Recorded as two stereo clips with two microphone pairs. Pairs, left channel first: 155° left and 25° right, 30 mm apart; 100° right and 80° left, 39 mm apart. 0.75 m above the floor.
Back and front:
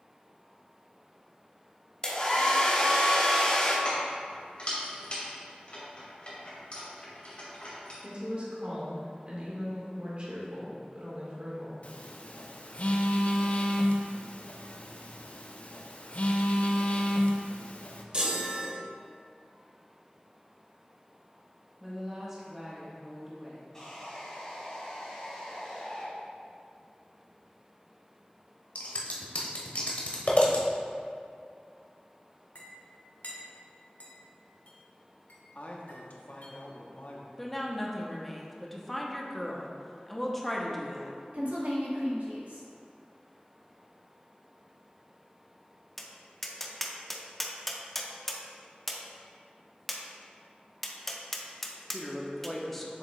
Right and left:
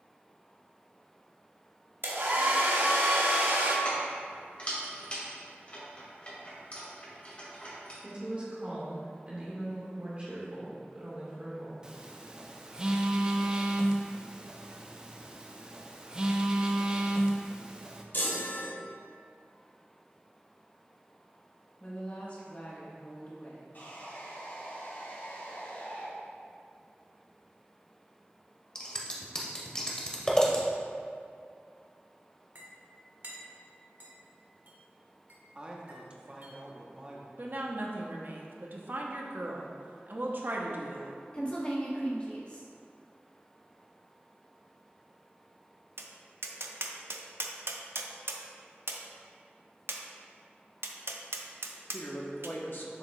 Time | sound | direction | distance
2.0 | a hair dryer | 90° left | 1.1 m
3.9 | keys jangling | 155° right | 2 m
8.0 | a woman speaking | 20° left | 1.7 m
11.8 | a phone buzzing | 145° left | 0.5 m
18.1 | a chime | 80° right | 0.9 m
21.8 | a woman speaking | 95° right | 0.9 m
23.7 | sawing | 135° right | 2.5 m
28.8 | scissors | 170° right | 0.9 m
32.5 | a clink | 120° left | 1.2 m
35.5 | a man speaking | 140° left | 0.9 m
37.4 | a woman speaking | 70° left | 0.8 m
41.3 | a woman speaking | 40° right | 1.6 m
46.0 | tapping | 65° left | 0.5 m
51.9 | a man speaking | 125° right | 1.0 m